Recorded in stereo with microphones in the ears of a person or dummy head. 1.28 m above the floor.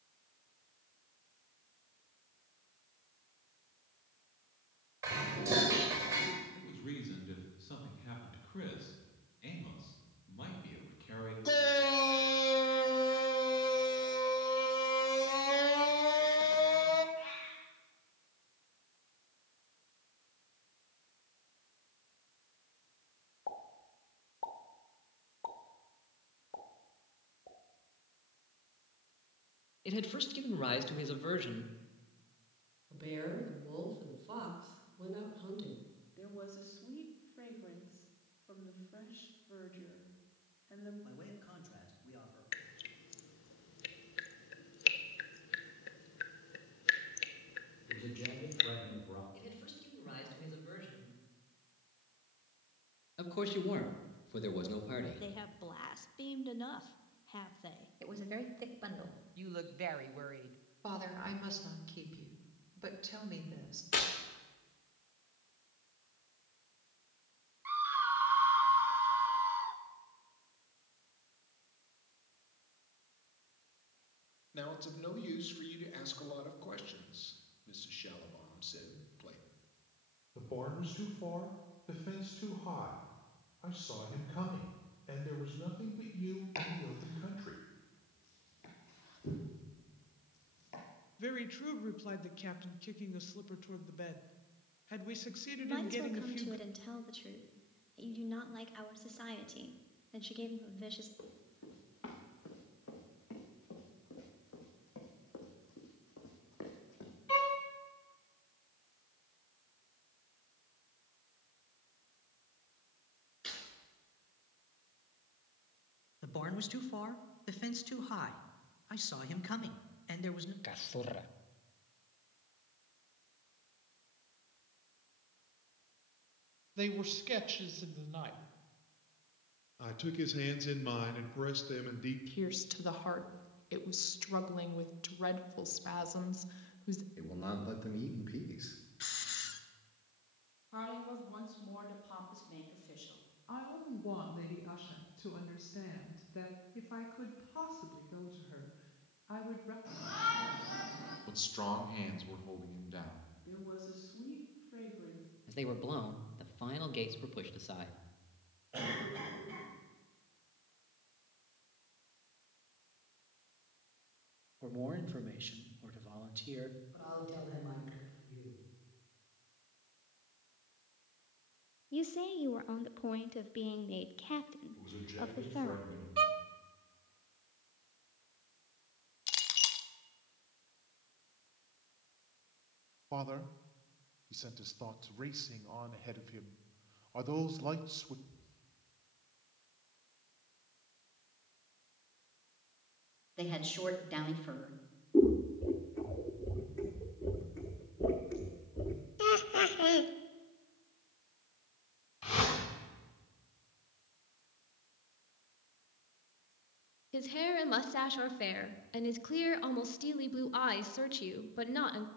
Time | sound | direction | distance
5.0 | dishes clattering | 15° right (ahead or behind) | 4 m
6.5 | a man speaking | 55° left (ahead or behind) | 2 m
11.4 | a shout | 25° left (ahead or behind) | 1.6 m
17.1 | a cat meowing | 40° left (ahead or behind) | 5.5 m
23.5 | a pop | 55° left (ahead or behind) | 1.4 m
29.9 | a man speaking | 35° left (ahead or behind) | 1.2 m
32.9 | a woman speaking | 30° right (ahead or behind) | 4 m
36.2 | a woman speaking | 15° left (ahead or behind) | 3 m
41.0 | a man speaking | 75° left (ahead or behind) | 3 m
42.5 | dripping | 70° left (ahead or behind) | 0.8 m
47.9 | a man speaking | 40° left (ahead or behind) | 3 m
49.3 | a man speaking | 45° left (ahead or behind) | 5 m
53.2 | a man speaking | 60° left (ahead or behind) | 1.2 m
55.2 | a woman speaking | 25° left (ahead or behind) | 0.7 m
58.0 | a woman speaking | 20° right (ahead or behind) | 1.5 m
59.4 | a woman speaking | 50° right (ahead or behind) | 0.6 m
60.8 | a woman speaking | 15° right (ahead or behind) | 2 m
63.9 | tearing paper | 30° left (ahead or behind) | 1.1 m
67.7 | a scream | 10° right (ahead or behind) | 0.7 m
74.5 | a man speaking | 35° left (ahead or behind) | 2 m
80.3 | a man speaking | 30° left (ahead or behind) | 1.5 m
86.5 | chopping | 55° left (ahead or behind) | 4.5 m
91.2 | a woman speaking | 45° left (ahead or behind) | 1.1 m
95.6 | a woman speaking | 5° left (ahead or behind) | 1.8 m
101.2 | running footsteps | 75° left (ahead or behind) | 5.5 m
107.3 | a violin | 25° left (ahead or behind) | 1.8 m
113.4 | tearing paper | centre (ahead or behind) | 4 m
116.2 | a man speaking | 65° left (ahead or behind) | 1.1 m
120.6 | a man speaking | 40° left (ahead or behind) | 0.6 m
126.8 | a man speaking | 40° right (ahead or behind) | 1.3 m
129.8 | a man speaking | 40° left (ahead or behind) | 0.8 m
132.3 | a woman speaking | 75° left (ahead or behind) | 1.2 m
137.2 | a man speaking | 20° left (ahead or behind) | 1.5 m
139.0 | a hiss | 50° left (ahead or behind) | 0.8 m
140.7 | a woman speaking | 70° left (ahead or behind) | 2 m
143.5 | a woman speaking | 75° left (ahead or behind) | 1.6 m
149.8 | a shout | 45° left (ahead or behind) | 6 m
151.3 | a man speaking | 25° left (ahead or behind) | 1.6 m
153.4 | a woman speaking | 75° left (ahead or behind) | 2.5 m
155.5 | a man speaking | 40° left (ahead or behind) | 1.1 m
158.7 | a cough | 15° right (ahead or behind) | 6.5 m
164.6 | a man speaking | 10° right (ahead or behind) | 1.4 m
166.9 | a man speaking | 65° left (ahead or behind) | 7 m
171.9 | a woman speaking | 40° left (ahead or behind) | 0.5 m
174.8 | a man speaking | 25° left (ahead or behind) | 4.5 m
176.2 | a violin | 30° right (ahead or behind) | 0.6 m
179.3 | a clink | 65° left (ahead or behind) | 0.6 m
183.1 | a man speaking | 20° right (ahead or behind) | 0.7 m
188.3 | whispering | 25° left (ahead or behind) | 4 m
193.4 | a woman speaking | 5° left (ahead or behind) | 2 m
195.1 | scissors | 10° left (ahead or behind) | 0.8 m
199.2 | laughter | 70° left (ahead or behind) | 0.7 m
202.2 | a whoosh | 30° left (ahead or behind) | 2.5 m
207.1 | a woman speaking | 50° left (ahead or behind) | 0.9 m